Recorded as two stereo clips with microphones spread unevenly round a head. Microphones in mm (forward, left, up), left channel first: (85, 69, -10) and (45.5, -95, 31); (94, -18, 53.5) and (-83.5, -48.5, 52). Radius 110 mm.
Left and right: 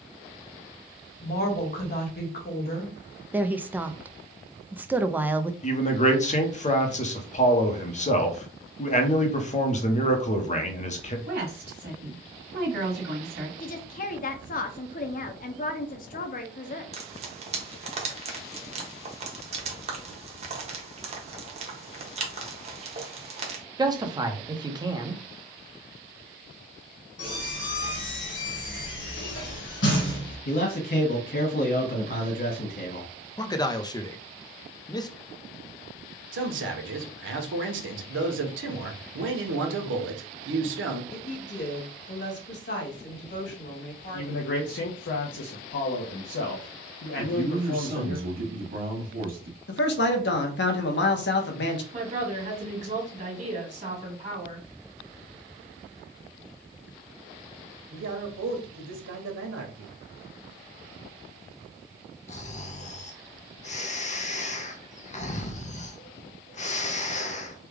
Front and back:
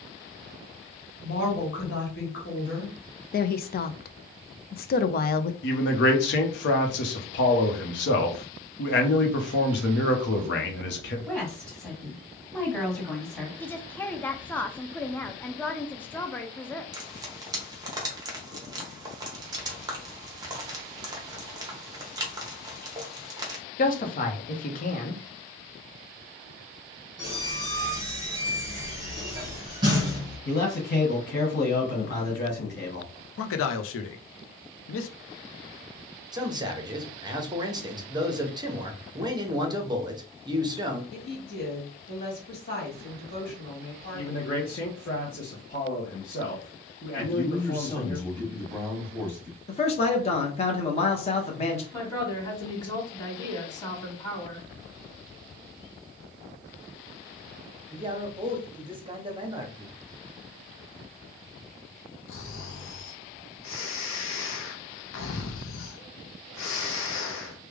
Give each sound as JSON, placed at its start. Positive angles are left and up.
{"t": 1.2, "sound": "a woman speaking", "azimuth_deg": 45, "distance_m": 1.5}
{"t": 3.3, "sound": "a woman speaking", "azimuth_deg": -15, "distance_m": 0.5}
{"t": 5.6, "sound": "a man speaking", "azimuth_deg": 35, "distance_m": 1.0}
{"t": 11.3, "sound": "a woman speaking", "azimuth_deg": -70, "distance_m": 1.5}
{"t": 13.6, "sound": "a woman speaking", "azimuth_deg": 90, "distance_m": 0.5}
{"t": 16.9, "sound": "frying", "azimuth_deg": -105, "distance_m": 0.8}
{"t": 23.8, "sound": "a man speaking", "azimuth_deg": -35, "distance_m": 0.9}
{"t": 27.2, "sound": "a squeak", "azimuth_deg": 120, "distance_m": 0.9}
{"t": 30.4, "sound": "a man speaking", "azimuth_deg": 50, "distance_m": 1.9}
{"t": 33.4, "sound": "a man speaking", "azimuth_deg": 5, "distance_m": 0.6}
{"t": 36.3, "sound": "a man speaking", "azimuth_deg": -100, "distance_m": 0.9}
{"t": 41.1, "sound": "a woman speaking", "azimuth_deg": 55, "distance_m": 1.8}
{"t": 44.1, "sound": "a man speaking", "azimuth_deg": 65, "distance_m": 0.9}
{"t": 47.2, "sound": "a man speaking", "azimuth_deg": -70, "distance_m": 1.5}
{"t": 49.7, "sound": "a man speaking", "azimuth_deg": 70, "distance_m": 0.9}
{"t": 51.9, "sound": "a woman speaking", "azimuth_deg": -55, "distance_m": 1.7}
{"t": 57.9, "sound": "a man speaking", "azimuth_deg": -110, "distance_m": 1.1}
{"t": 62.3, "sound": "snoring", "azimuth_deg": 25, "distance_m": 0.6}